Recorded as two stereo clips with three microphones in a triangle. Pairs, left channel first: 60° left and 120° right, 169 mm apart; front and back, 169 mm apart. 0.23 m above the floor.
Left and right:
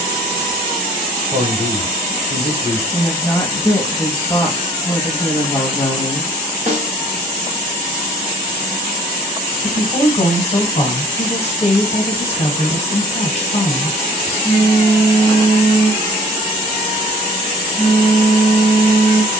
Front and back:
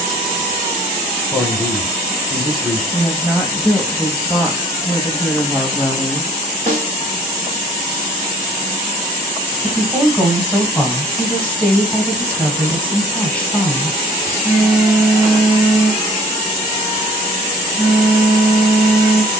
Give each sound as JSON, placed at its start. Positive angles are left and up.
{"t": 1.3, "sound": "a man speaking", "azimuth_deg": -90, "distance_m": 1.2}
{"t": 2.9, "sound": "a woman speaking", "azimuth_deg": 70, "distance_m": 1.2}
{"t": 6.7, "sound": "a snare drum", "azimuth_deg": -150, "distance_m": 1.4}
{"t": 9.6, "sound": "a woman speaking", "azimuth_deg": 80, "distance_m": 1.9}
{"t": 14.4, "sound": "a phone buzzing", "azimuth_deg": 90, "distance_m": 1.3}